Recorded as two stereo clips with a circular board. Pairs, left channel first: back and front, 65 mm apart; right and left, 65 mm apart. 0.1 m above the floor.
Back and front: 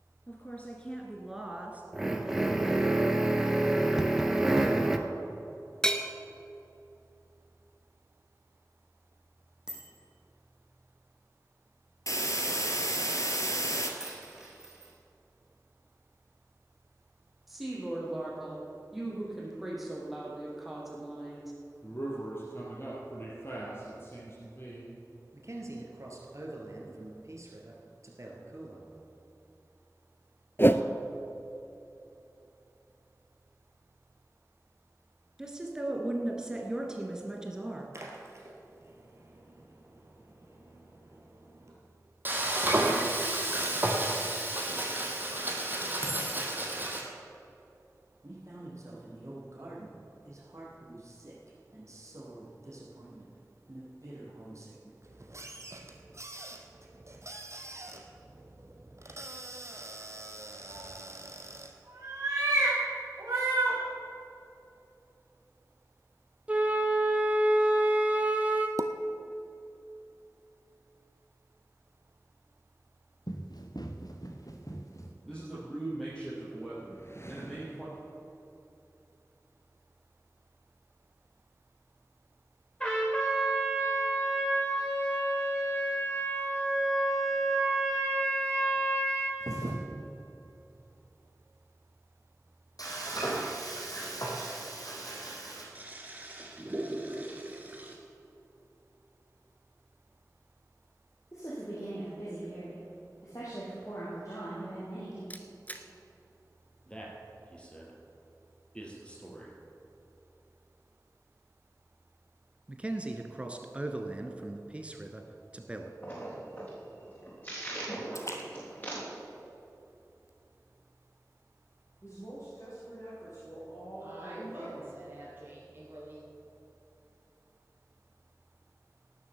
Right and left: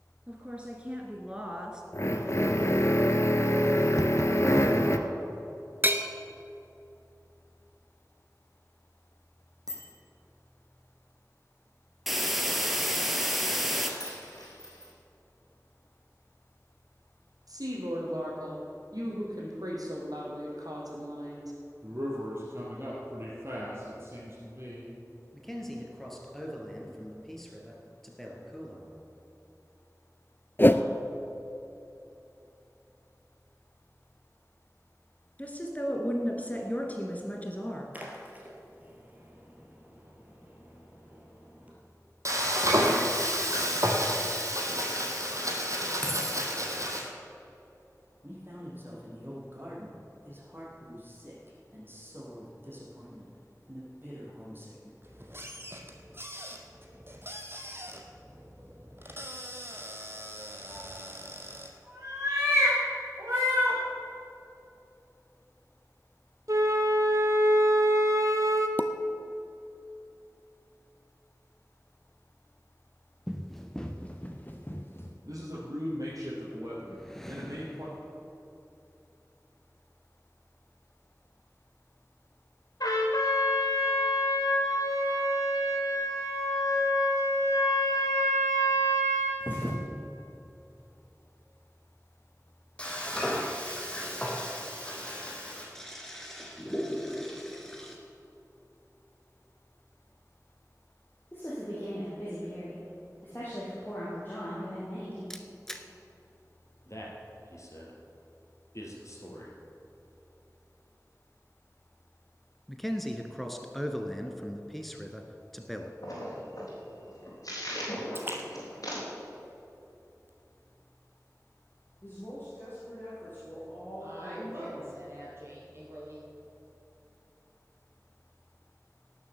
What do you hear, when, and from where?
0.3 s a woman speaking: 150° left, 1.7 m; by 1.8 s 25° left, 1.5 m
1.9 s a drill: 80° right, 1.0 m
4.0 s tapping: 80° left, 0.6 m
5.8 s a bell: 110° left, 0.8 m
9.7 s a bicycle bell: 80° left, 3.5 m
12.1 s a hiss: straight behind, 1.5 m
14.0 s a dropped coin: 80° right, 3 m
17.5 s a woman speaking: 85° left, 3.5 m
21.8 s a man speaking: 135° left, 2.5 m
25.3 s a man speaking: 5° right, 2.5 m
30.6 s a whoosh: 135° right, 0.5 m
35.4 s a woman speaking: 65° right, 1.8 m
37.9 s a splash: 30° left, 2.5 m
42.2 s frying: 60° left, 2.0 m
46.0 s a dropped coin: 150° right, 3 m
48.2 s a man speaking: 40° left, 4.5 m
55.0 s a squeak: 40° left, 1.4 m
60.7 s a cat meowing: 45° left, 5 m
66.5 s a flute: 70° left, 1.0 m
68.8 s a pop: 30° right, 0.6 m
73.3 s running footsteps: 175° left, 1.4 m; by 75.2 s 140° right, 2 m
75.2 s a man speaking: 90° left, 3.5 m
76.8 s a whoosh: 170° right, 0.9 m
82.8 s a trumpet: 105° right, 2.5 m
89.4 s a thud: 25° right, 2.0 m
92.8 s frying: 160° right, 3 m
95.8 s a toilet flushing: 15° right, 1.8 m
101.3 s a woman speaking: 145° right, 3.5 m
105.3 s a camera shutter: 165° right, 0.8 m
106.8 s a man speaking: 110° right, 3 m
112.7 s a man speaking: 5° right, 1.1 m
116.0 s a splash: 120° right, 5 m
118.2 s a splash: 145° left, 1.4 m
122.0 s a woman speaking: 145° right, 4.5 m
124.0 s a woman speaking: 55° left, 3.5 m